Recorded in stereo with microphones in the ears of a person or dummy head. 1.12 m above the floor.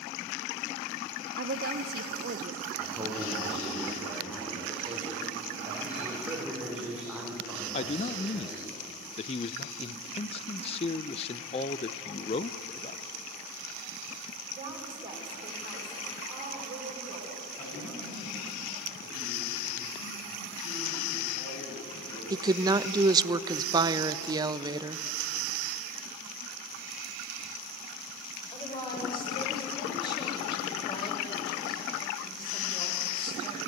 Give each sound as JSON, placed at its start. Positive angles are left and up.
{"t": 1.4, "sound": "a woman speaking", "side_deg": -40, "distance_m": 0.6}
{"t": 2.8, "sound": "a man speaking", "side_deg": -15, "distance_m": 3.5}
{"t": 7.7, "sound": "a man speaking", "side_deg": 35, "distance_m": 0.6}
{"t": 14.5, "sound": "a woman speaking", "side_deg": -30, "distance_m": 4.5}
{"t": 17.6, "sound": "a man speaking", "side_deg": 30, "distance_m": 8.5}
{"t": 22.3, "sound": "a woman speaking", "side_deg": -15, "distance_m": 0.6}
{"t": 28.5, "sound": "a woman speaking", "side_deg": 35, "distance_m": 5.0}